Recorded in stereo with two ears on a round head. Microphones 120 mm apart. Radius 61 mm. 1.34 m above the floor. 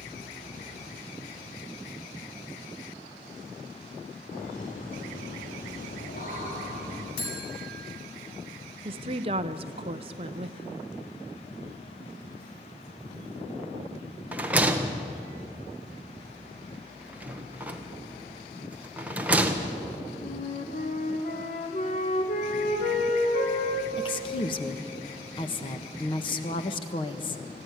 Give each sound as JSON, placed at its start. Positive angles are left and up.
{"t": 4.3, "sound": "laughter", "side_deg": 45, "distance_m": 3.5}
{"t": 7.2, "sound": "a buzzer", "side_deg": 70, "distance_m": 5.0}
{"t": 8.8, "sound": "a woman speaking", "side_deg": -40, "distance_m": 0.8}
{"t": 14.3, "sound": "a rattle", "side_deg": -10, "distance_m": 1.2}
{"t": 20.2, "sound": "a flute", "side_deg": 50, "distance_m": 3.0}
{"t": 24.0, "sound": "a woman speaking", "side_deg": 40, "distance_m": 1.5}